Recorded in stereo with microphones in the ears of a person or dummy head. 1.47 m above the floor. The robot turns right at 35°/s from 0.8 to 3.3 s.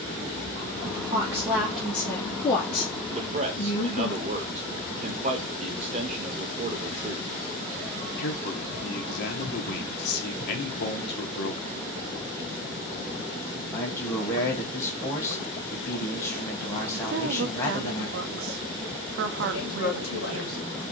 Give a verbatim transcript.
The fox laughed and said, "What?" The press, you? in other words, can fight for the extension of reportable truth. Carefully, he examined the wing to see if any bones were broken. Aren't you aware that this force would be the instrument of our salvation rather than our box? For a part, we wrote two letters.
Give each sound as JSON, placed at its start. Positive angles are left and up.
{"t": 0.8, "sound": "a woman speaking", "side_deg": -30, "distance_m": 0.9}
{"t": 3.1, "sound": "a man speaking", "side_deg": -35, "distance_m": 0.8}
{"t": 8.2, "sound": "a man speaking", "side_deg": 60, "distance_m": 1.2}
{"t": 13.7, "sound": "a man speaking", "side_deg": 20, "distance_m": 1.6}
{"t": 17.1, "sound": "a woman speaking", "side_deg": -70, "distance_m": 0.6}
{"t": 19.5, "sound": "a woman speaking", "side_deg": 80, "distance_m": 1.4}